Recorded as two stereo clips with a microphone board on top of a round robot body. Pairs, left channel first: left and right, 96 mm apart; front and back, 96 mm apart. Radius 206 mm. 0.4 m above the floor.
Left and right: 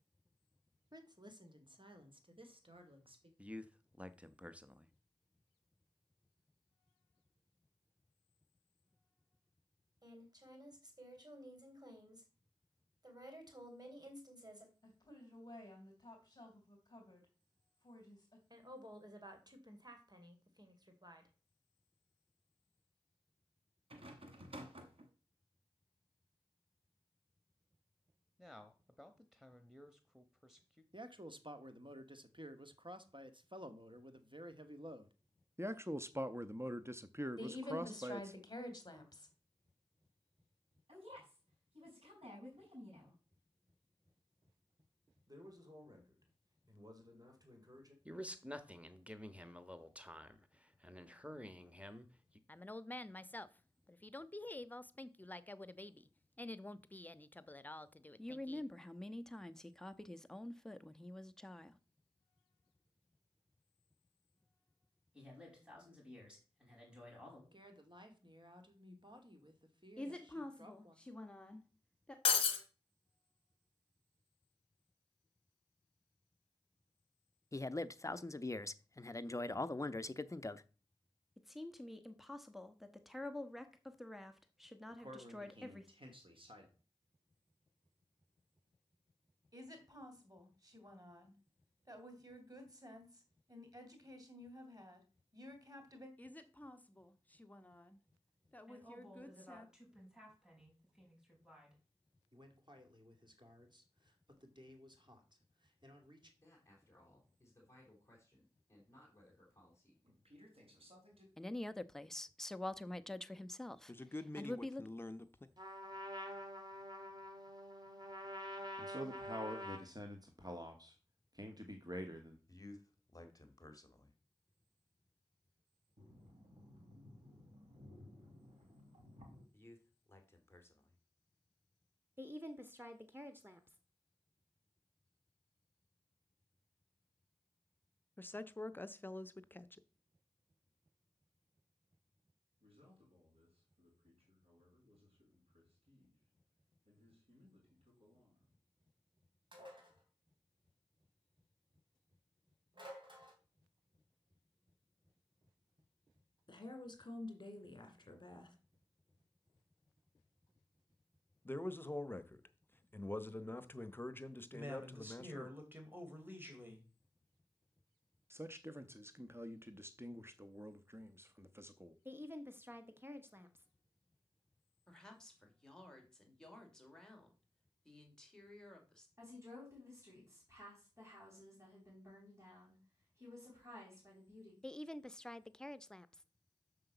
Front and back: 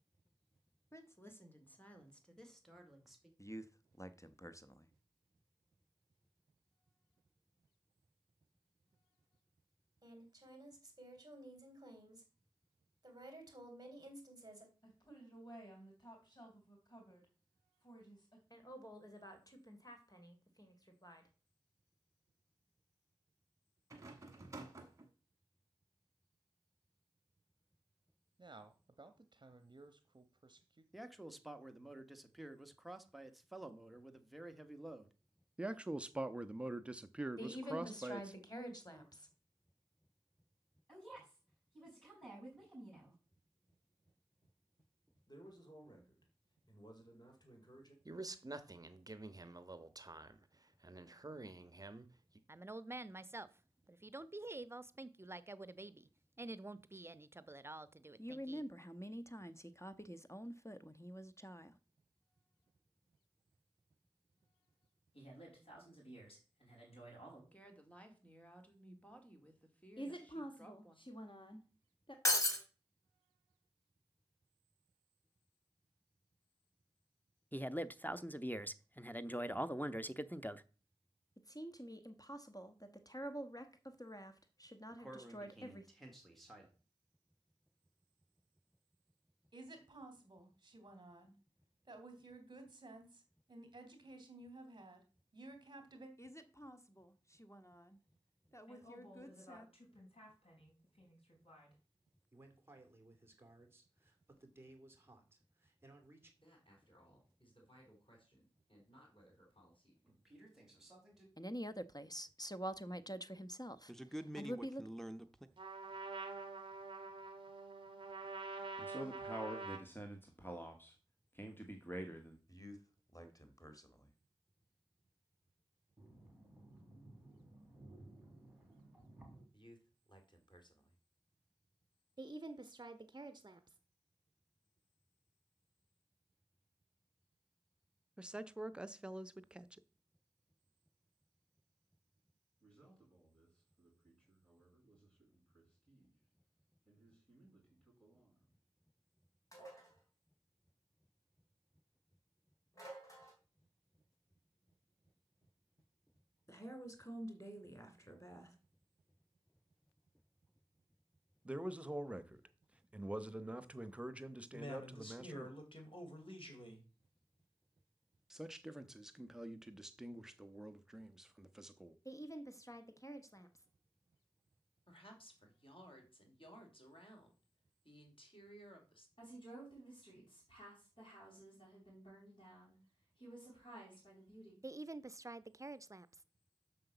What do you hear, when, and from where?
0.9 s a woman speaking: 55° right, 1.9 m; by 3.3 s 95° right, 2.5 m
3.4 s a man speaking: 25° right, 0.9 m
10.0 s a woman speaking: 135° right, 3 m
14.8 s a woman speaking: 40° left, 3.5 m
18.5 s a woman speaking: 50° right, 2.5 m
23.9 s a rattle: 120° right, 1.0 m
28.4 s a man speaking: 175° right, 1.1 m
30.9 s a man speaking: 90° right, 1.2 m
35.6 s a man speaking: 115° right, 0.8 m
37.4 s a woman speaking: 45° left, 2.5 m
40.9 s a woman speaking: 75° right, 5.5 m
45.3 s a man speaking: 40° right, 2 m
48.0 s a man speaking: 160° right, 1.1 m
52.5 s a woman speaking: 145° left, 0.8 m
58.2 s a woman speaking: 10° left, 1.0 m
65.1 s a man speaking: 10° right, 5.5 m
67.5 s a woman speaking: 75° right, 2 m
70.0 s a woman speaking: 10° left, 1.5 m
72.2 s breaking glass: 60° left, 1.4 m
77.5 s a man speaking: 60° left, 0.8 m
81.4 s a woman speaking: 5° right, 1.3 m
84.9 s a man speaking: 85° right, 1.9 m
89.5 s a woman speaking: 140° right, 2.5 m
96.2 s a woman speaking: 30° left, 1.4 m
98.7 s a woman speaking: 10° right, 5 m
102.3 s a man speaking: 120° right, 2.5 m
106.4 s a man speaking: 25° left, 4 m
110.0 s a man speaking: 95° right, 4.5 m
111.4 s a woman speaking: 5° left, 0.9 m
113.9 s a man speaking: 80° left, 0.9 m
115.6 s a trumpet: 140° right, 1.2 m
118.8 s a man speaking: 60° right, 1.4 m
122.5 s a man speaking: 45° left, 1.9 m
126.0 s breathing: 100° right, 3 m
129.5 s a man speaking: 25° left, 2.5 m
132.2 s a woman speaking: 150° right, 1.0 m
138.2 s a woman speaking: 115° left, 0.9 m
142.6 s a man speaking: 80° right, 5 m
149.5 s dishes clattering: 55° right, 3.5 m
156.5 s a woman speaking: 55° left, 2.5 m
161.4 s a man speaking: 120° left, 1.1 m
164.5 s a man speaking: 25° right, 2.5 m
168.3 s a man speaking: 100° right, 1.0 m
172.1 s a woman speaking: 35° right, 1.3 m
174.9 s a woman speaking: 5° left, 3 m
179.2 s a woman speaking: 30° right, 4.5 m
184.6 s a woman speaking: 165° left, 0.8 m